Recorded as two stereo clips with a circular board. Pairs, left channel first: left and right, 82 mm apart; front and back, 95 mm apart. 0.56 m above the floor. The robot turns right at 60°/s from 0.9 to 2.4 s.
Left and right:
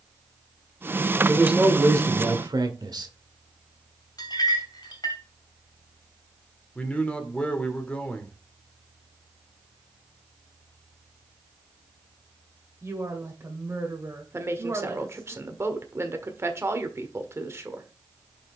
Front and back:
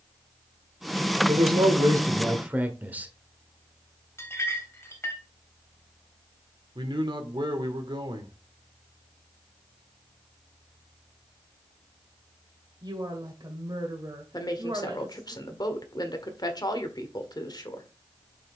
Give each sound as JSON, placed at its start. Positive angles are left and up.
{"t": 1.3, "sound": "a man speaking", "azimuth_deg": 180, "distance_m": 1.5}
{"t": 4.2, "sound": "a clink", "azimuth_deg": 60, "distance_m": 2.5}
{"t": 6.8, "sound": "a man speaking", "azimuth_deg": 165, "distance_m": 1.7}
{"t": 12.8, "sound": "a woman speaking", "azimuth_deg": -140, "distance_m": 1.8}
{"t": 14.3, "sound": "a woman speaking", "azimuth_deg": -35, "distance_m": 1.6}